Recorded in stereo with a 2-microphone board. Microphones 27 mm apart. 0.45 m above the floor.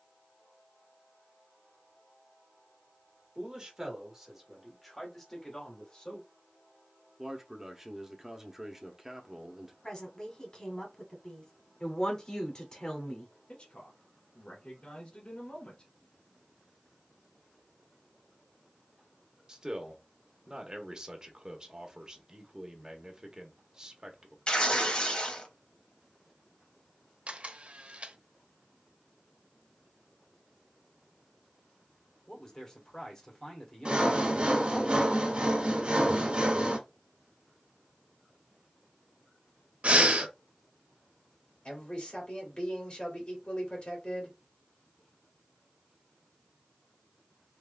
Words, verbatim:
Foolish fellow, says Grundy, tried to stick it on with soap. Large production is the concentration of capital into... Presently he came up with the beef. I want you to tell me. Hitchcock recognized it in a moment. Still, not every such eclipse offers an equally magnificent spectacle. What was their surprise to find that the young... Every sapient being shall be equally protected.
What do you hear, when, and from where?
3.4 s a man speaking: 35° right (ahead or behind), 1.5 m; by 6.3 s 30° left (ahead or behind), 1.7 m
7.2 s a man speaking: 15° right (ahead or behind), 0.7 m
9.8 s a woman speaking: 35° left (ahead or behind), 1.4 m
11.8 s a woman speaking: 35° left (ahead or behind), 0.9 m
13.5 s a man speaking: 40° left (ahead or behind), 1.5 m
19.5 s a man speaking: 30° right (ahead or behind), 0.9 m
24.5 s tearing paper: 40° left (ahead or behind), 1.0 m
27.3 s a camera shutter: 55° right (ahead or behind), 0.5 m
32.3 s a man speaking: 30° left (ahead or behind), 1.6 m
33.9 s sawing: 45° right (ahead or behind), 1.5 m
39.8 s breathing: 60° right (ahead or behind), 0.8 m
41.6 s a man speaking: 45° left (ahead or behind), 2 m